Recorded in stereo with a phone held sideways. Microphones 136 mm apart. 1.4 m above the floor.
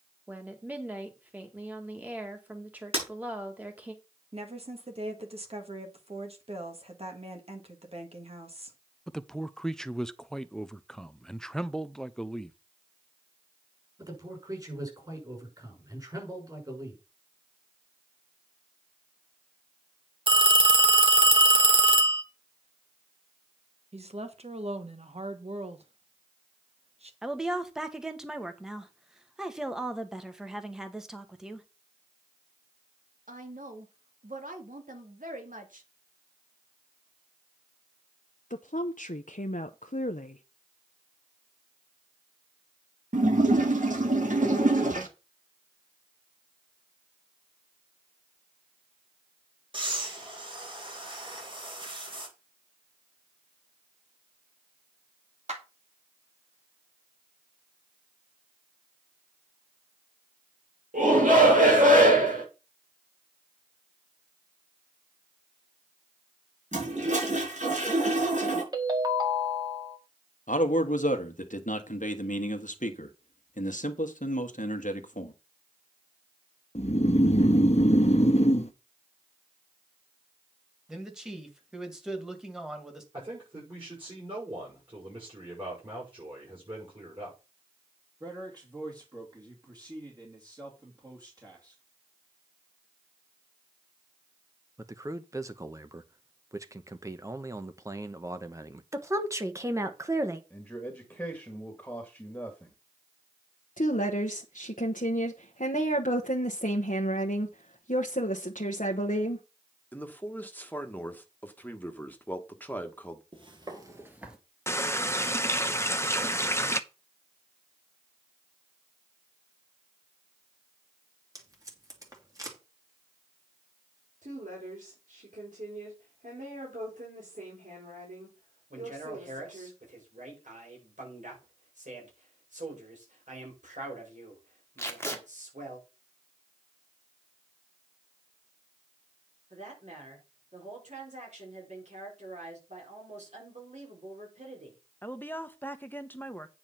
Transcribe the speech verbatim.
when at midnight, faintly on the air from the church below, there came... Never since the day of the discovery of the forged bills had that man entered the banking house. But the poor creature was quite overcome and trembled like a leaf. But the poor creature was quite overcome and trembled like a leaf. He's left her alone in a hard world. I will be off back again to my work now. I feel all the better for having had this talk with you. I know, but I want them very much. The plum tree came out clearly. Not a word was uttered that did not convey the meaning of the speaker in the simplest and most energetic form. Then the chief, who had stood looking on with a... I think that we should see no one till the mystery about Mountjoy has been cleared up. Frederick's voice broke as he proceeded in his self-imposed task. With the crude physical labor, which can compete only on the plane of automatic... The plum tree came out clearly. And your education will cost you nothing. Two letters, she continued, and they are both in the same handwriting. Your solicitors, I believe. In the forests far north of Three Rivers dwelt the tribe called... Two letters, she continued, and they are both in the same handwriting. When Your General Harris, with his right eye bunged up, said, "Soldiers, I am proud of you," my heart swelled. For that matter, the whole transaction had been characterized by almost unbelievable rapidity. I will be off back again to my work.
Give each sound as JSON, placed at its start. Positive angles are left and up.
{"t": 0.3, "sound": "a woman speaking", "side_deg": -10, "distance_m": 2.0}
{"t": 2.9, "sound": "breaking glass", "side_deg": -45, "distance_m": 6.5}
{"t": 4.3, "sound": "a woman speaking", "side_deg": -45, "distance_m": 1.6}
{"t": 9.1, "sound": "a man speaking", "side_deg": 5, "distance_m": 0.6}
{"t": 14.0, "sound": "a man speaking", "side_deg": -30, "distance_m": 6.0}
{"t": 20.3, "sound": "a phone ringing", "side_deg": -40, "distance_m": 1.1}
{"t": 23.9, "sound": "a woman speaking", "side_deg": -50, "distance_m": 1.2}
{"t": 27.2, "sound": "a woman speaking", "side_deg": -5, "distance_m": 1.3}
{"t": 33.3, "sound": "a woman speaking", "side_deg": -80, "distance_m": 2.0}
{"t": 38.5, "sound": "a woman speaking", "side_deg": 70, "distance_m": 0.6}
{"t": 43.1, "sound": "a splash", "side_deg": -70, "distance_m": 1.6}
{"t": 49.7, "sound": "breathing", "side_deg": -35, "distance_m": 2.5}
{"t": 55.5, "sound": "a clap", "side_deg": -60, "distance_m": 2.5}
{"t": 60.9, "sound": "a shout", "side_deg": -75, "distance_m": 3.0}
{"t": 66.7, "sound": "a toilet flushing", "side_deg": -65, "distance_m": 5.0}
{"t": 68.7, "sound": "a ringtone", "side_deg": -30, "distance_m": 1.7}
{"t": 70.5, "sound": "a man speaking", "side_deg": 70, "distance_m": 1.4}
{"t": 76.8, "sound": "snoring", "side_deg": 50, "distance_m": 1.1}
{"t": 80.9, "sound": "a man speaking", "side_deg": -5, "distance_m": 2.0}
{"t": 83.1, "sound": "a man speaking", "side_deg": -40, "distance_m": 6.0}
{"t": 88.2, "sound": "a man speaking", "side_deg": -30, "distance_m": 2.5}
{"t": 94.8, "sound": "a man speaking", "side_deg": -20, "distance_m": 0.9}
{"t": 98.9, "sound": "a woman speaking", "side_deg": -25, "distance_m": 1.2}
{"t": 100.5, "sound": "a man speaking", "side_deg": 10, "distance_m": 1.7}
{"t": 103.8, "sound": "a woman speaking", "side_deg": 75, "distance_m": 1.0}
{"t": 109.9, "sound": "a man speaking", "side_deg": 10, "distance_m": 1.4}
{"t": 113.3, "sound": "footsteps", "side_deg": -40, "distance_m": 2.5}
{"t": 114.7, "sound": "a running tap", "side_deg": 20, "distance_m": 0.7}
{"t": 121.3, "sound": "tape being pulled", "side_deg": -25, "distance_m": 2.5}
{"t": 124.2, "sound": "a woman speaking", "side_deg": -75, "distance_m": 4.5}
{"t": 128.7, "sound": "a man speaking", "side_deg": -70, "distance_m": 5.5}
{"t": 134.8, "sound": "tape being pulled", "side_deg": 15, "distance_m": 1.4}
{"t": 139.5, "sound": "a woman speaking", "side_deg": -60, "distance_m": 4.5}
{"t": 145.0, "sound": "a woman speaking", "side_deg": 15, "distance_m": 1.0}